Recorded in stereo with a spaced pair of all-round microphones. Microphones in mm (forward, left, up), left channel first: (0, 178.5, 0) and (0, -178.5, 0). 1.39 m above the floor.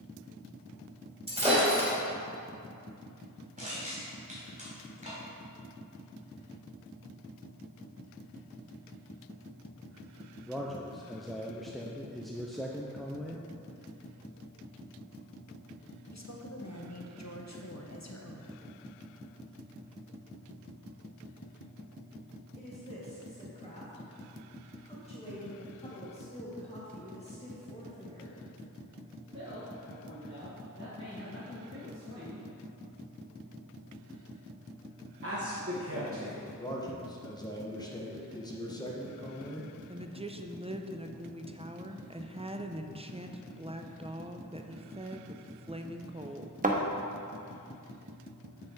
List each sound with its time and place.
1.3 s breaking glass: 20° right (ahead or behind), 2.5 m
3.6 s crushing: 20° right (ahead or behind), 3 m
10.5 s a man speaking: centre (ahead or behind), 0.6 m
16.1 s a woman speaking: 50° left (ahead or behind), 1.0 m
22.6 s a woman speaking: 20° left (ahead or behind), 1.9 m
29.3 s a man speaking: 55° right (ahead or behind), 3 m
35.2 s a man speaking: 40° right (ahead or behind), 1.0 m
36.6 s a man speaking: 10° left (ahead or behind), 1.0 m
39.9 s a woman speaking: 15° right (ahead or behind), 0.5 m
46.6 s a thud: 25° right (ahead or behind), 0.8 m